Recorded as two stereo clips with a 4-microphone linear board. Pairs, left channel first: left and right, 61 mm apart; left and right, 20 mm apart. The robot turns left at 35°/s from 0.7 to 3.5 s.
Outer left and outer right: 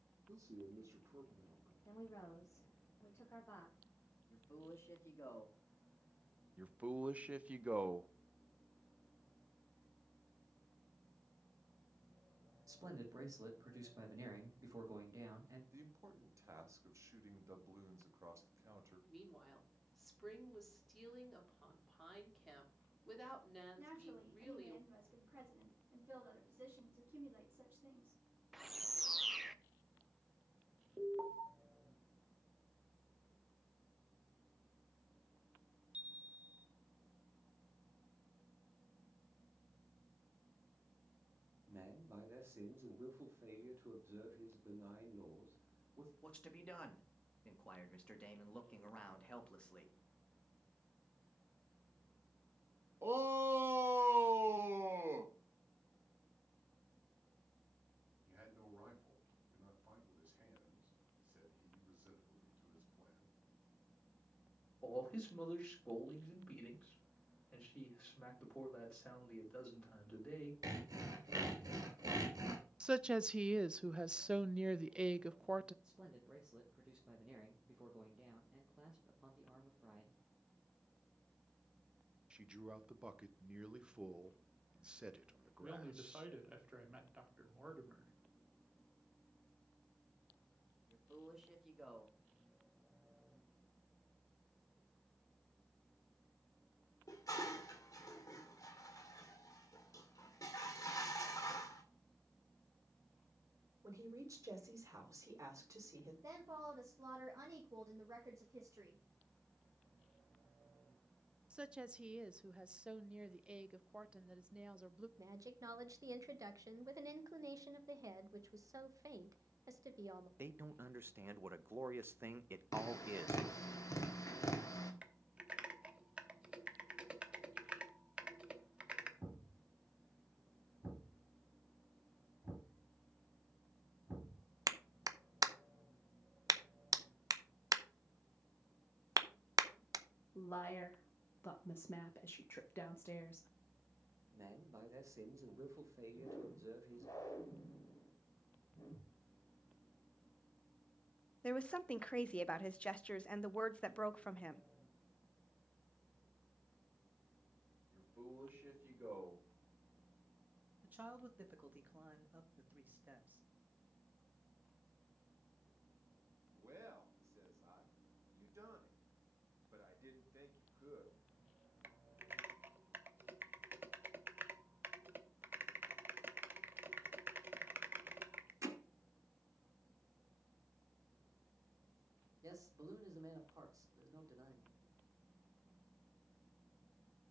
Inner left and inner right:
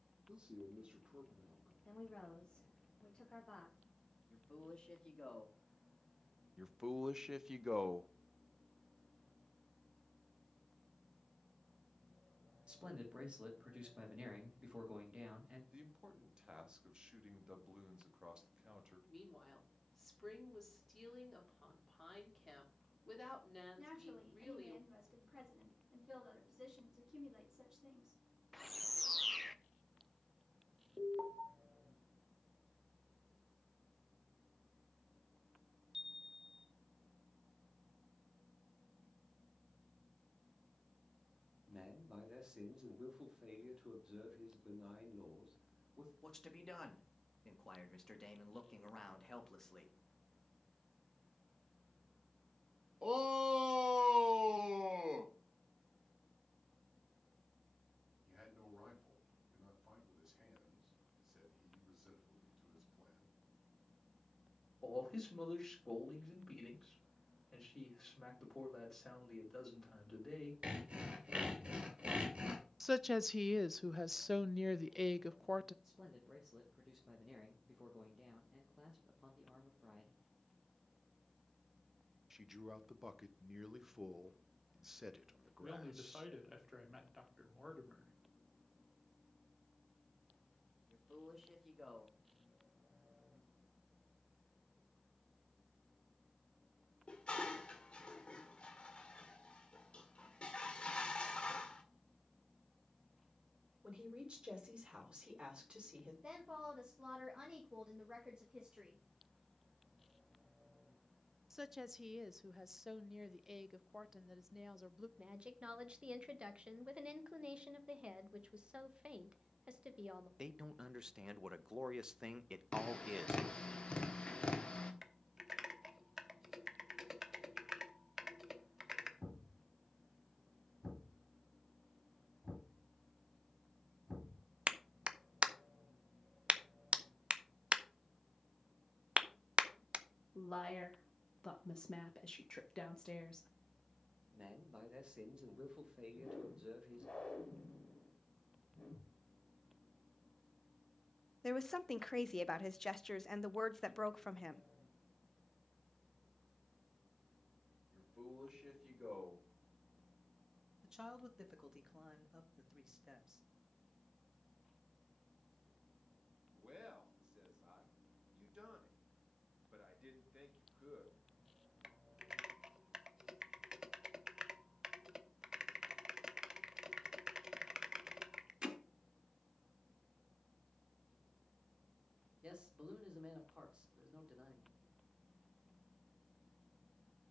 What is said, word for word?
Let's see what Mister Torpenhow. Then we rose. We took our bath. You're foolish if you go. You're foolish if you go. Splendid bracelet produced by Veneering before going down, and the important task of shooting doubloons across the counter. Meanwhile, spring was stealing upon Pine Camp without Nan's Naturally, being really a man who has been president and filled other positions accumulates such things. Men, by their sins and willful failure to observe his benign laws, with... What's to be done? Inquired Mister Damon, looking around helplessly. Oh! He had no rifle, could not fight with his hands, said he resentfully to his plan. All his mother's scoldings and beatings, and she smacked the poor lad soundly a dozen times a day. Such as he is who has so near the egg of quarta. Splendid bracelet produced by Veneering before going down and clasped upon the arm of Bride. She drew out the bucket nearly full and set it on the grass. We only decided after I met Doctor Mortimer. You're foolish if you go. When he reached Jesse's house, he asked to see his... Then followed a slaughter unequaled in the records of history. Such as he is who has so near the egg of quartan that his nails are blue. Madge acknowledged the introduction with an inclination of the head which was so faint as to be almost... They don't understand what a glorious thing it all is. Liar, thought Miss Mapp as she tripped downstairs. Men, by their sins and willful failure to observe his... There was something crazy about his gestures and the words that broke from him. You're foolish if you go. The child with difficulty climbed up the three steps. Well, says I, you done it, but I didn't think you could. Yes, Balloon is a man of parts. There's no denying it.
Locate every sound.
0.3 s a man speaking: 90° right, 2 m; by 1.8 s 125° right, 2 m
1.9 s a woman speaking: 90° left, 1.9 m; by 3.8 s 35° left, 1.9 m
4.3 s a man speaking: 45° left (ahead or behind), 2.5 m
6.6 s a man speaking: 25° right (ahead or behind), 0.6 m
12.7 s a man speaking: 70° right (ahead or behind), 3 m
15.7 s a man speaking: 55° right (ahead or behind), 1.8 m
19.1 s a woman speaking: 5° left (ahead or behind), 3.5 m
23.8 s a woman speaking: 25° right (ahead or behind), 4 m
28.5 s a bird: 5° right (ahead or behind), 0.6 m
31.0 s an alarm: 25° right (ahead or behind), 2 m
35.9 s a chime: 20° right (ahead or behind), 1.0 m
41.7 s a man speaking: 40° right (ahead or behind), 2.0 m
46.2 s a man speaking: 20° left (ahead or behind), 1.9 m
53.0 s a shout: 40° right (ahead or behind), 1.6 m
58.2 s a man speaking: 30° right (ahead or behind), 4 m
64.8 s a man speaking: 10° left (ahead or behind), 2.5 m
70.6 s sawing: 85° right, 3.5 m
72.8 s a woman speaking: 15° right (ahead or behind), 0.5 m
75.8 s a man speaking: 15° right (ahead or behind), 1.4 m
82.3 s a man speaking: 15° right (ahead or behind), 0.9 m
85.6 s a man speaking: 20° right (ahead or behind), 2 m
90.9 s a man speaking: 5° right (ahead or behind), 2.5 m
97.1 s dishes clattering: 65° left (ahead or behind), 2 m
103.8 s a woman speaking: 60° right (ahead or behind), 4 m
106.2 s a woman speaking: 55° right (ahead or behind), 1.5 m
111.5 s a woman speaking: 15° right (ahead or behind), 0.6 m
115.2 s a woman speaking: 65° right (ahead or behind), 1.2 m
120.4 s a man speaking: 40° right (ahead or behind), 0.6 m
122.7 s tapping: 65° left (ahead or behind), 1.3 m
125.0 s typing on a keyboard: 20° right (ahead or behind), 0.9 m
129.2 s a thud: 30° right (ahead or behind), 4.5 m
134.7 s a clap: 80° right, 0.7 m
140.3 s a woman speaking: 35° left (ahead or behind), 0.9 m
144.3 s a man speaking: 55° right (ahead or behind), 1.8 m
146.1 s a whoosh: 65° left (ahead or behind), 2.5 m
151.4 s a woman speaking: 20° left (ahead or behind), 0.6 m
157.9 s a man speaking: 25° right (ahead or behind), 4 m
160.8 s a man speaking: 30° right (ahead or behind), 1.6 m
166.5 s a man speaking: 50° right (ahead or behind), 2.5 m
171.8 s typing on a keyboard: 35° right (ahead or behind), 0.6 m
178.6 s hammering: 55° right (ahead or behind), 1.2 m
182.4 s a man speaking: 70° right (ahead or behind), 2.5 m